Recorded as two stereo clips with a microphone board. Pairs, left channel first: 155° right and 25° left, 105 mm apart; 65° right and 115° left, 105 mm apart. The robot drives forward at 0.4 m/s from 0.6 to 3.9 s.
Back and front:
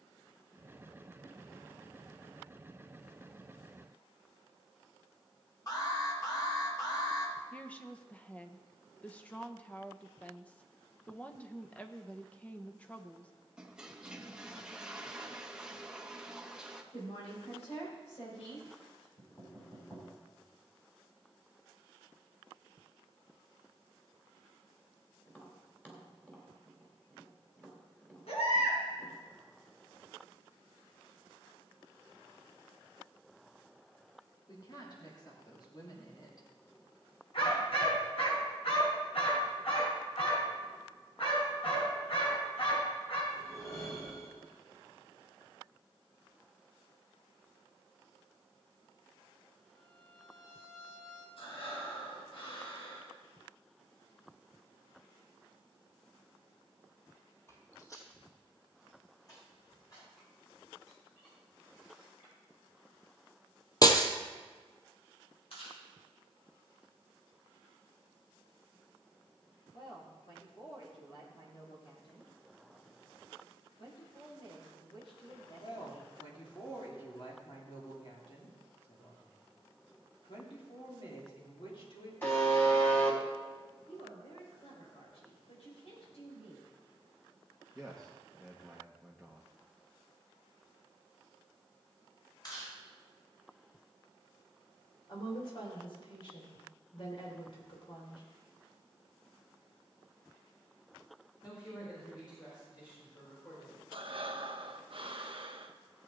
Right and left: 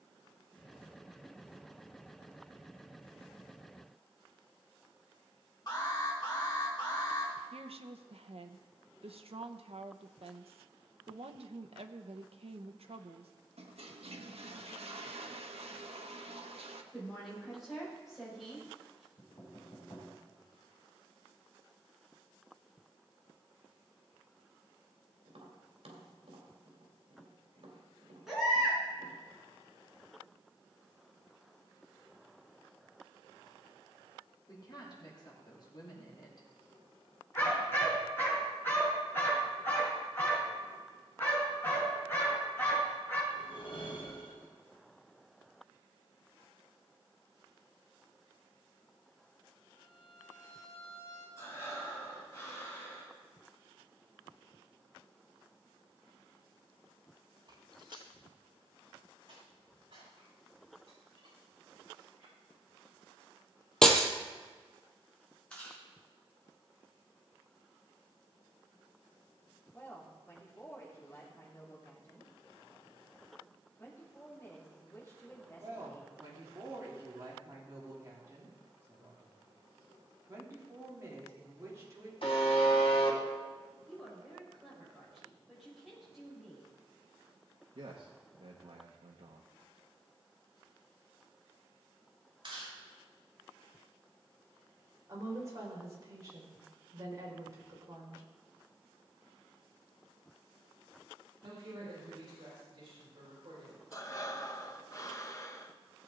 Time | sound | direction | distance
5.7 | an alarm | 110° right | 3 m
7.5 | a woman speaking | 125° left | 0.8 m
13.6 | a toilet flushing | 105° left | 0.9 m
16.9 | a woman speaking | 160° right | 4.5 m
19.2 | knocking | 105° right | 4.5 m
25.2 | tapping | 125° left | 2.5 m
28.3 | a baby crying | 160° right | 4.5 m
34.5 | a woman speaking | 110° right | 3 m
37.3 | a dog barking | 135° right | 6 m
43.3 | a whoosh | 100° right | 3 m
49.8 | a violin | 155° right | 5.5 m
51.4 | breathing | 130° right | 4.5 m
57.5 | footsteps | 145° left | 1.9 m
63.8 | breaking glass | 150° right | 1.5 m
65.5 | chewing | 145° right | 4 m
69.7 | a woman speaking | 130° right | 4 m
75.6 | a woman speaking | 175° left | 3.5 m
82.2 | a buzzer | 90° right | 3 m
83.9 | a woman speaking | 160° right | 5.5 m
87.8 | a man speaking | 115° left | 1.1 m
92.4 | chewing | 150° left | 5.5 m
95.1 | a woman speaking | 170° left | 3.5 m
101.4 | a woman speaking | 155° left | 5 m
103.9 | breathing | 10° right | 0.8 m